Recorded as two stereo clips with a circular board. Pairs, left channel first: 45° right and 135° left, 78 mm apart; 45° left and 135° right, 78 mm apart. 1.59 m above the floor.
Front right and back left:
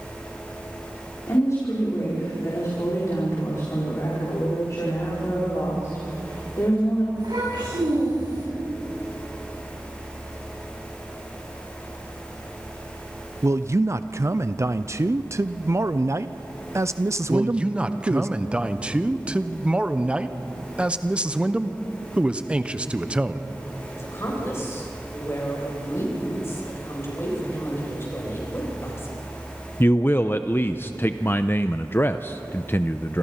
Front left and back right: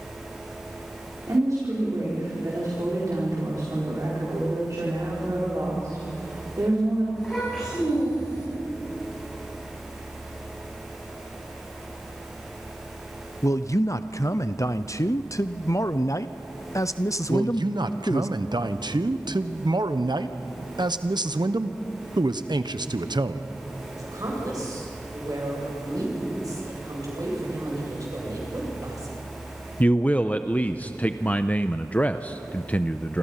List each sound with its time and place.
1.3 s a woman speaking: 95° right, 5 m
7.2 s a child speaking: 125° left, 9 m
13.4 s a man speaking: 85° left, 0.6 m
17.3 s a man speaking: 150° right, 1.1 m
24.0 s a woman speaking: 100° right, 8 m
29.8 s a man speaking: 10° right, 0.6 m